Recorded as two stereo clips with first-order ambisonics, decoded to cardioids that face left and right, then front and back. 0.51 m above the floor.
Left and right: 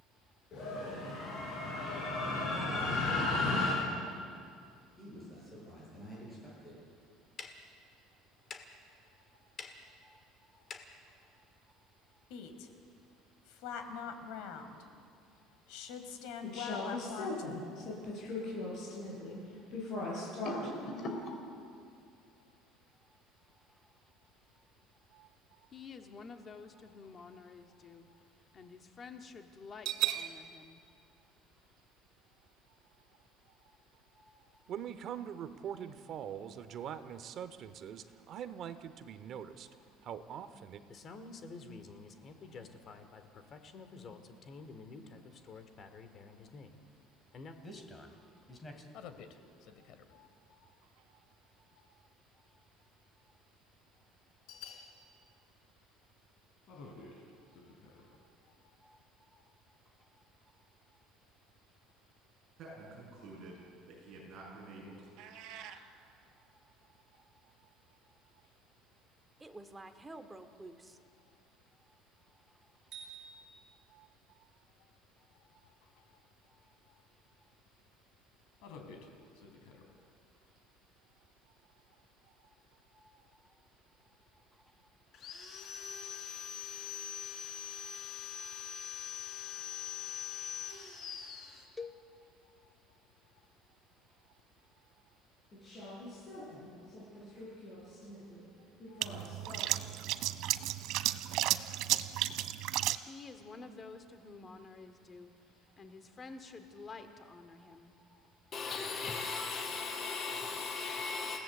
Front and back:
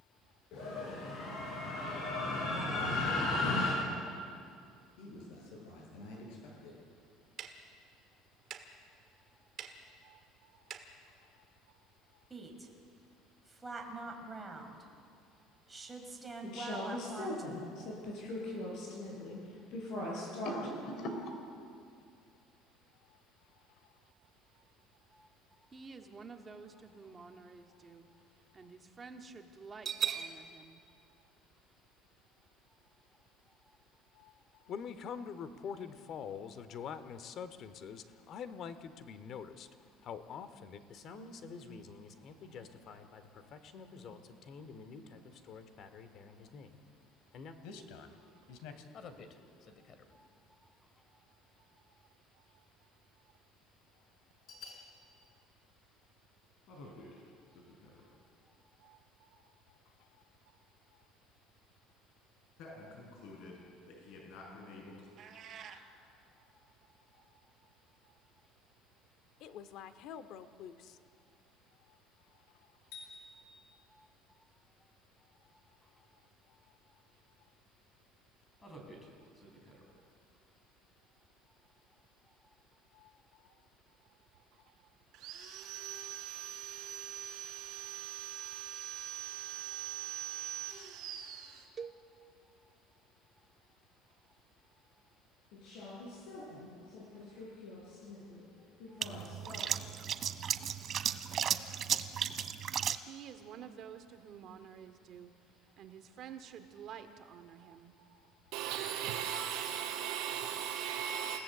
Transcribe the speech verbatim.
He was less surprised than I had expected. Beat. Flat, not round. Should stand well on Stanton, said Petruchio slowly, before I start. He is one of those to whom honor is due, and his friends should delight to honor him. When we come to reported falls of gelatinous substances, I'd like it to be noticed how often it... The soundness of his reasoning is amply justified by the perfection of results obtained in the new type of storage battery bearing his name. And now... This done, his next... Not a bit, said the Keter. Not a bit, said the Keter. Patton concluded that he had not been able to... It was like hell broke loose. Not a bit, said the Keter. It shall be certain, said Petruchio smoothly, before I start. He is one of those to whom honor is due, and his friends should delight to honor him.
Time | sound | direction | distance
0.5 | a scream | 35° left | 8.5 m
5.0 | a man speaking | 15° left | 10 m
7.4 | ticking | 140° left | 1.7 m
12.3 | a woman speaking | 100° left | 3 m
16.4 | a woman speaking | 40° left | 10 m
20.4 | a rattle | 40° left | 2.5 m
25.7 | a woman speaking | 125° left | 1.1 m
29.9 | a bell | 120° right | 1.4 m
34.7 | a man speaking | 45° right | 1.1 m
40.9 | a man speaking | 40° left | 1.7 m
47.6 | a man speaking | 15° left | 2.5 m
48.9 | a man speaking | 55° left | 1.9 m
54.5 | a bell | 60° left | 4 m
56.7 | a man speaking | 45° left | 4 m
62.6 | a man speaking | 35° right | 7 m
65.2 | a cat meowing | 125° right | 1.6 m
69.4 | a woman speaking | 10° right | 1.0 m
72.9 | a bicycle bell | 30° right | 6 m
78.6 | a man speaking | 80° left | 4 m
85.1 | sawing | 140° left | 2.5 m
91.8 | a cowbell | 155° left | 0.5 m
95.5 | a woman speaking | 25° left | 8.5 m
99.0 | a splash | 125° right | 0.7 m
103.1 | a woman speaking | 150° left | 1.4 m
108.5 | a blender | 150° left | 2.5 m